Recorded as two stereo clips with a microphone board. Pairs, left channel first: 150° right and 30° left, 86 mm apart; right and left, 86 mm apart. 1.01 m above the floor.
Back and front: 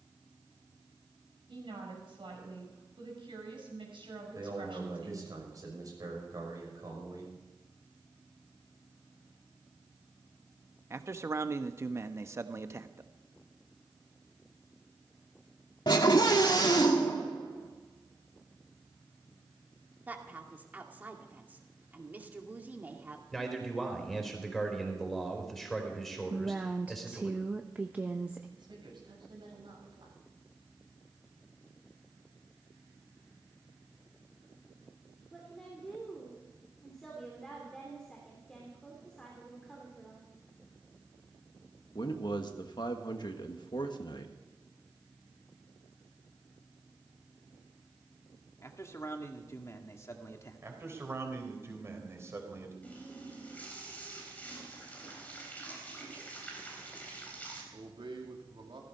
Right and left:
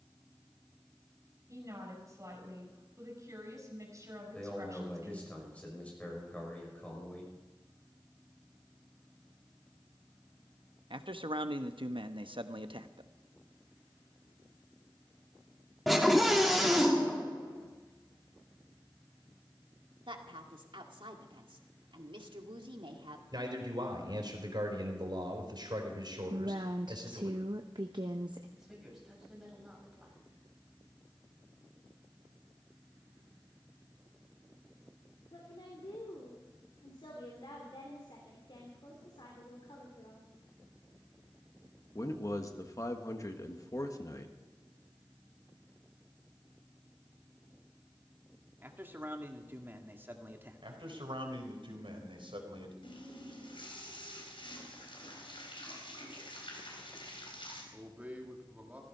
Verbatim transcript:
He nodded slightly, with a curious mixture of They all know by expressions in this his time, said Miss Berengaria calmly. After surrounding the two men, they suddenly attacked them. That path is outside the fence, and Mister Woozy may have... Neither do I, answered the guardian of the law with a shrug of his shoulders. Round two begins. Inspector, it's actually better not to fly. What can I do? And Sylvia, without a bed in a second, standing close beside the little cover girl. When it was the five hundred fourth night. After surrounding the two men, they suddenly attacked. After surrounding the two men, they suddenly attacked. Obey with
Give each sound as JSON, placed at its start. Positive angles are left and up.
{"t": 1.5, "sound": "a woman speaking", "azimuth_deg": 40, "distance_m": 6.5}
{"t": 4.3, "sound": "a man speaking", "azimuth_deg": -15, "distance_m": 6.0}
{"t": 10.9, "sound": "a man speaking", "azimuth_deg": 85, "distance_m": 1.0}
{"t": 15.9, "sound": "a scream", "azimuth_deg": 180, "distance_m": 1.8}
{"t": 20.1, "sound": "a woman speaking", "azimuth_deg": 100, "distance_m": 2.0}
{"t": 23.3, "sound": "a man speaking", "azimuth_deg": 120, "distance_m": 4.0}
{"t": 26.3, "sound": "a woman speaking", "azimuth_deg": 100, "distance_m": 0.8}
{"t": 28.6, "sound": "a woman speaking", "azimuth_deg": 5, "distance_m": 7.0}
{"t": 35.3, "sound": "a woman speaking", "azimuth_deg": -65, "distance_m": 3.0}
{"t": 42.0, "sound": "a man speaking", "azimuth_deg": -135, "distance_m": 1.5}
{"t": 48.6, "sound": "a man speaking", "azimuth_deg": 155, "distance_m": 1.8}
{"t": 50.6, "sound": "a man speaking", "azimuth_deg": 90, "distance_m": 4.0}
{"t": 52.8, "sound": "a running tap", "azimuth_deg": -80, "distance_m": 4.0}
{"t": 57.7, "sound": "a man speaking", "azimuth_deg": 20, "distance_m": 2.0}